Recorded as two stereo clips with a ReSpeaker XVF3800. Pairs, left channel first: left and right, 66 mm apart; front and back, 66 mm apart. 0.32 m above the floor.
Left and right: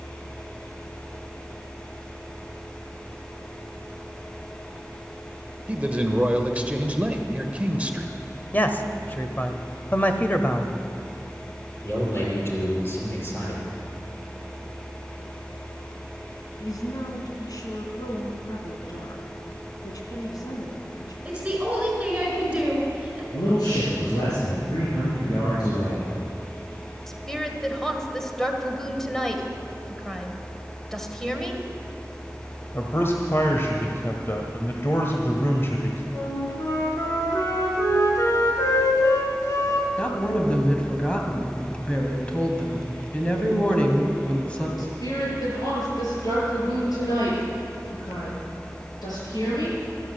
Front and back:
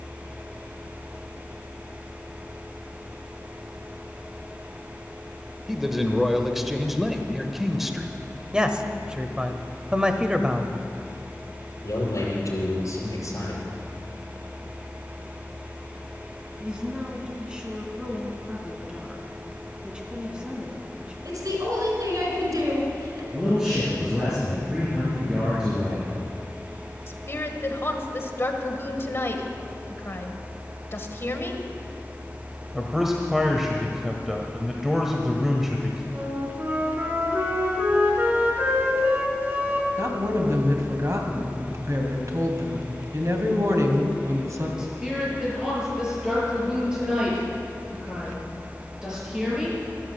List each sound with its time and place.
5.7 s a man speaking: 105° right, 1.1 m
8.5 s a man speaking: 115° left, 0.9 m
11.8 s a man speaking: 35° left, 5.5 m
16.6 s a woman speaking: 105° left, 2.5 m
21.2 s a woman speaking: 165° right, 5 m
23.3 s a man speaking: 100° left, 4.5 m
27.1 s a woman speaking: 10° left, 1.6 m
32.7 s a man speaking: 95° left, 1.2 m
36.1 s a flute: 125° left, 2.5 m
40.0 s a woman speaking: 160° left, 2 m
44.8 s a woman speaking: 100° left, 6.5 m